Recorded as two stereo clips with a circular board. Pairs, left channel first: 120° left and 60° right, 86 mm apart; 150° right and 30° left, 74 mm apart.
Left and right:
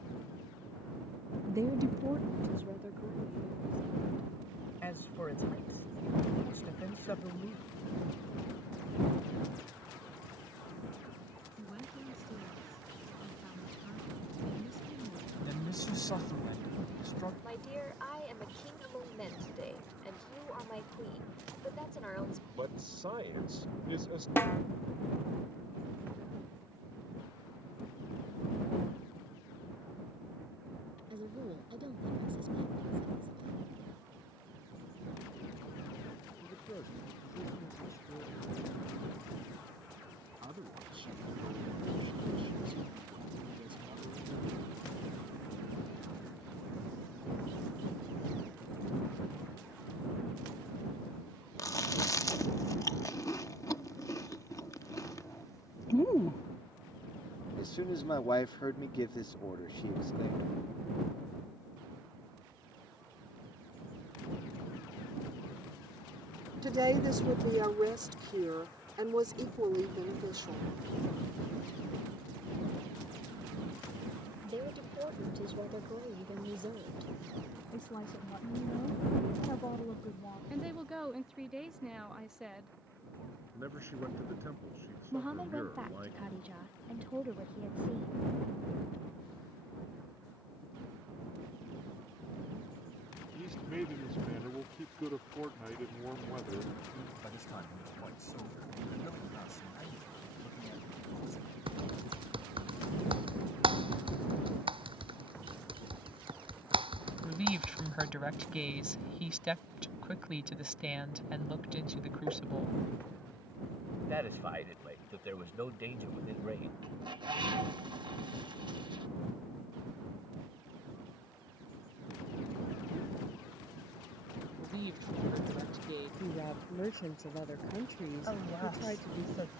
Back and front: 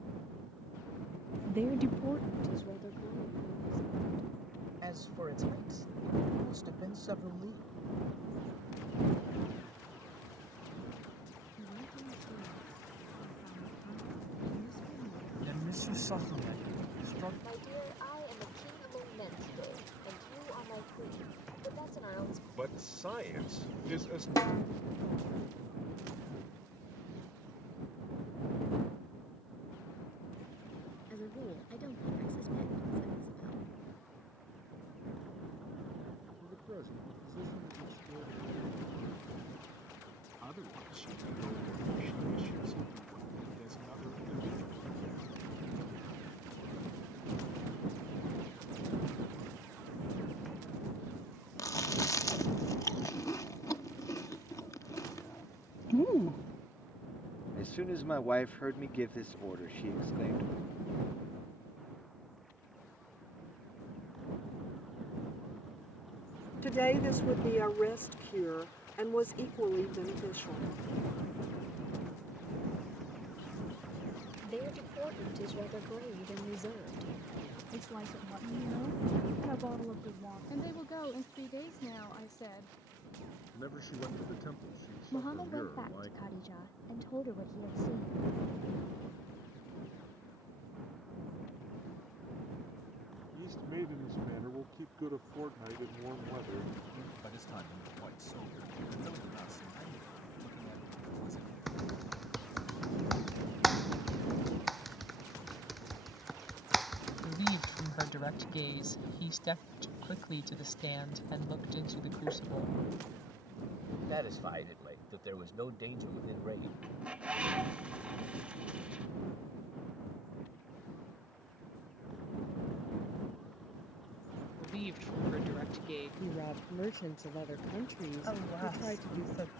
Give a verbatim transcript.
They are deportment is rather grave. As for its height, it must have been several meters. Then Mister Sutherland struck. My dear, I am a king among men today, and you are my queen. But that's in our own. But science is as. As a rule, I don't think I suspect these things of him. For the present, the position is extraordinary. Otherwise, she would go over the she would be welcomed as another individual. Ooh. As soon as my wife heard me give this order, she exclaimed, "Today this would be a rest cure and was equally beneficial." Their deportment is rather grave and reserved. A slice of mutton, you know, and a bottle of good wine. And they will go in three days now, I said. Whenever she went to the temple, she'd saw Muhammad went back like... to Khadijah and told her what he had seen. Yeast made in this manner will keep good a fortnight in warm weather. By this time he was quite sober, and really did not seem angry, looking at me quizzically. Relieved from her direct gaze, he stepped quickly to the stand and looked into the crucible. Satisfied at length that there was no danger within range. Relieved from her direct gaze. He robbed merchants of other countries Alas, who tried to do so.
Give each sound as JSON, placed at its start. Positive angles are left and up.
{"t": 1.5, "sound": "a woman speaking", "azimuth_deg": -10}
{"t": 4.8, "sound": "a man speaking", "azimuth_deg": 55}
{"t": 11.6, "sound": "a woman speaking", "azimuth_deg": -150}
{"t": 15.4, "sound": "a man speaking", "azimuth_deg": 75}
{"t": 17.4, "sound": "a woman speaking", "azimuth_deg": -160}
{"t": 22.5, "sound": "a man speaking", "azimuth_deg": -50}
{"t": 24.4, "sound": "a snare drum", "azimuth_deg": 180}
{"t": 31.1, "sound": "a woman speaking", "azimuth_deg": -80}
{"t": 36.4, "sound": "a man speaking", "azimuth_deg": 65}
{"t": 40.4, "sound": "a man speaking", "azimuth_deg": -50}
{"t": 51.6, "sound": "chewing", "azimuth_deg": 170}
{"t": 57.6, "sound": "a man speaking", "azimuth_deg": 145}
{"t": 66.6, "sound": "a woman speaking", "azimuth_deg": -90}
{"t": 74.4, "sound": "a woman speaking", "azimuth_deg": -55}
{"t": 77.7, "sound": "a woman speaking", "azimuth_deg": 110}
{"t": 80.5, "sound": "a woman speaking", "azimuth_deg": -145}
{"t": 83.5, "sound": "a man speaking", "azimuth_deg": -120}
{"t": 85.1, "sound": "a woman speaking", "azimuth_deg": -130}
{"t": 93.3, "sound": "a man speaking", "azimuth_deg": 20}
{"t": 97.2, "sound": "a man speaking", "azimuth_deg": 175}
{"t": 101.7, "sound": "typing on a keyboard", "azimuth_deg": -60}
{"t": 107.2, "sound": "a woman speaking", "azimuth_deg": -140}
{"t": 112.3, "sound": "tapping", "azimuth_deg": -85}
{"t": 114.1, "sound": "a man speaking", "azimuth_deg": 5}
{"t": 116.8, "sound": "a bird", "azimuth_deg": -45}
{"t": 124.6, "sound": "a woman speaking", "azimuth_deg": -65}
{"t": 126.2, "sound": "a woman speaking", "azimuth_deg": 170}
{"t": 128.2, "sound": "a woman speaking", "azimuth_deg": 160}